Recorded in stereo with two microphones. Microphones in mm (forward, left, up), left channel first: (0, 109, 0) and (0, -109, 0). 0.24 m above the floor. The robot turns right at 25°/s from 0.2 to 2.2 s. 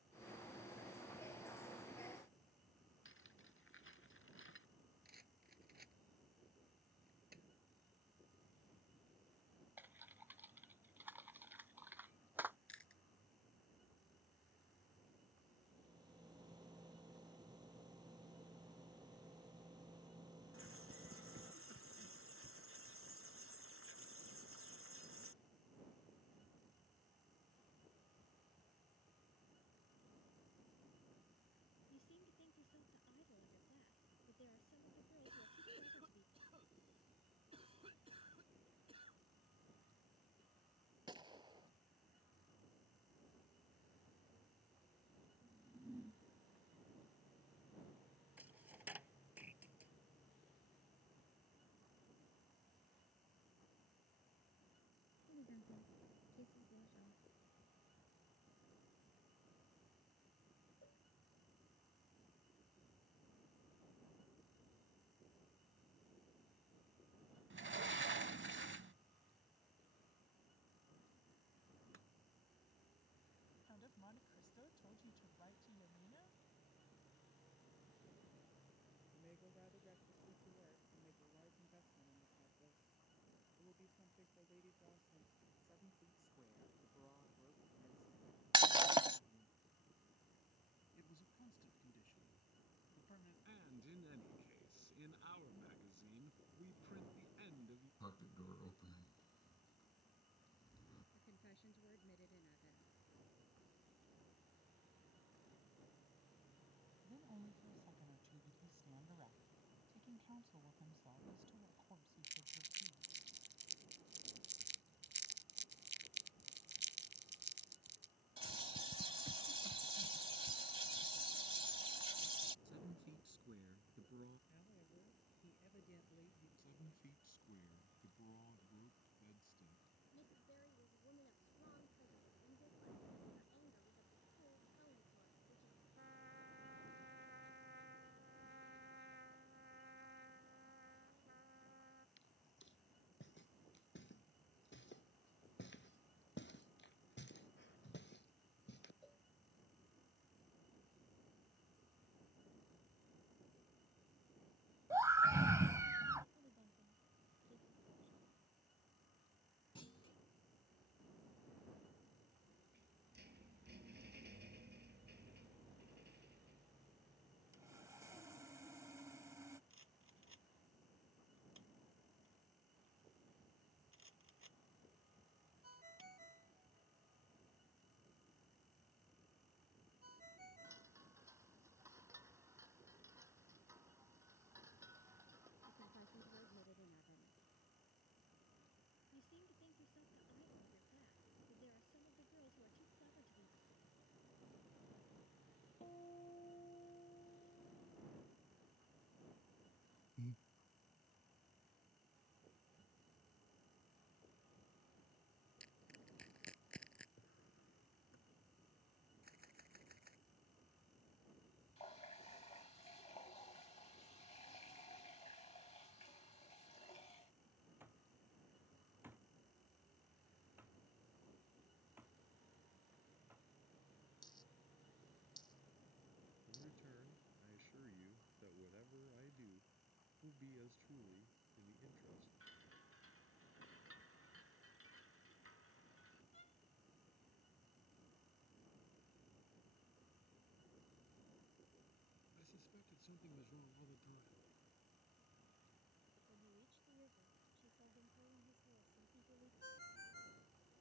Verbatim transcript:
You seem to think yourself the idol of your class, but there are some other girls who are too clever to be... Please, Uncle. Kisses, blush off. Count of Monte Cristo told you to write to Yelena? You may go rather recklessly to work and make a large investment on this necklace. It will be something for Lady Blossom. Seven feet square, broad rope fencing. It was of constant condition. The permanent... And in any case, in our magazine, we print the end of... Pocket door opening. The confessions were admitted in evidence. Then only for a second or two did he stand erect, taking counsel with himself as to what course he should pursue. Seven feet square, the broad... However, he evidently... Seven feet square, the broad roped bedstead. Missus Barry was a woman of strong prejudice and dislike. Her anger was of the cool, sullen sort, which is... Confessions were admitted in evidence. You seem to think yourself the idol of your class, but there are some other girls who are too clever to be... Mm. In return, I assure you that whatever I do will be as truly in the interest. I suspected something was wrong all the time. When he reached the river, she saw him pulling his horse and eagerly...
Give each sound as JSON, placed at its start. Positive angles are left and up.
{"t": 3.0, "sound": "cutlery clinking", "side_deg": 70}
{"t": 5.0, "sound": "a rattle", "side_deg": -45}
{"t": 9.8, "sound": "typing on a keyboard", "side_deg": -10}
{"t": 12.7, "sound": "chewing", "side_deg": 75}
{"t": 15.7, "sound": "a rattle", "side_deg": -20}
{"t": 20.5, "sound": "a bird", "side_deg": -80}
{"t": 31.9, "sound": "a woman speaking", "side_deg": 75}
{"t": 35.2, "sound": "a cough", "side_deg": -25}
{"t": 41.1, "sound": "a gunshot", "side_deg": -20}
{"t": 45.4, "sound": "a whoosh", "side_deg": -10}
{"t": 48.4, "sound": "a dropped coin", "side_deg": -5}
{"t": 55.3, "sound": "a woman speaking", "side_deg": 70}
{"t": 60.8, "sound": "a cowbell", "side_deg": 70}
{"t": 67.5, "sound": "a sliding door", "side_deg": -60}
{"t": 71.9, "sound": "chopping", "side_deg": -70}
{"t": 73.7, "sound": "a woman speaking", "side_deg": 20}
{"t": 79.1, "sound": "a woman speaking", "side_deg": -5}
{"t": 85.6, "sound": "a man speaking", "side_deg": 0}
{"t": 88.5, "sound": "breaking glass", "side_deg": -25}
{"t": 91.0, "sound": "a man speaking", "side_deg": 40}
{"t": 93.5, "sound": "a man speaking", "side_deg": -60}
{"t": 98.0, "sound": "a sliding door", "side_deg": 20}
{"t": 101.1, "sound": "a woman speaking", "side_deg": 55}
{"t": 107.0, "sound": "a woman speaking", "side_deg": -25}
{"t": 112.2, "sound": "crumpling", "side_deg": -55}
{"t": 118.4, "sound": "a bird", "side_deg": -25}
{"t": 122.7, "sound": "a man speaking", "side_deg": -60}
{"t": 124.5, "sound": "a woman speaking", "side_deg": 45}
{"t": 126.6, "sound": "a man speaking", "side_deg": 45}
{"t": 130.1, "sound": "a woman speaking", "side_deg": 60}
{"t": 136.0, "sound": "a trumpet", "side_deg": -50}
{"t": 142.2, "sound": "footsteps", "side_deg": 60}
{"t": 149.0, "sound": "a cowbell", "side_deg": 0}
{"t": 154.9, "sound": "a scream", "side_deg": -15}
{"t": 156.3, "sound": "a woman speaking", "side_deg": -30}
{"t": 159.8, "sound": "a clunk", "side_deg": 20}
{"t": 162.5, "sound": "a rattle", "side_deg": -50}
{"t": 167.5, "sound": "sawing", "side_deg": -15}
{"t": 169.7, "sound": "a rattle", "side_deg": -80}
{"t": 175.6, "sound": "a ringtone", "side_deg": -40}
{"t": 180.6, "sound": "a chime", "side_deg": -15}
{"t": 185.7, "sound": "a woman speaking", "side_deg": 75}
{"t": 189.1, "sound": "a woman speaking", "side_deg": 75}
{"t": 195.8, "sound": "a guitar", "side_deg": 30}
{"t": 200.2, "sound": "breathing", "side_deg": 55}
{"t": 205.6, "sound": "crushing", "side_deg": 5}
{"t": 207.2, "sound": "a drawer", "side_deg": 70}
{"t": 209.2, "sound": "a camera shutter", "side_deg": -45}
{"t": 211.8, "sound": "a running tap", "side_deg": 30}
{"t": 217.8, "sound": "an alarm clock", "side_deg": -10}
{"t": 224.2, "sound": "a dropped coin", "side_deg": 20}
{"t": 226.5, "sound": "a man speaking", "side_deg": -70}
{"t": 232.4, "sound": "a chime", "side_deg": -85}
{"t": 236.3, "sound": "a violin", "side_deg": 30}
{"t": 242.4, "sound": "a man speaking", "side_deg": 50}
{"t": 246.3, "sound": "a woman speaking", "side_deg": -55}
{"t": 249.6, "sound": "a ringtone", "side_deg": 55}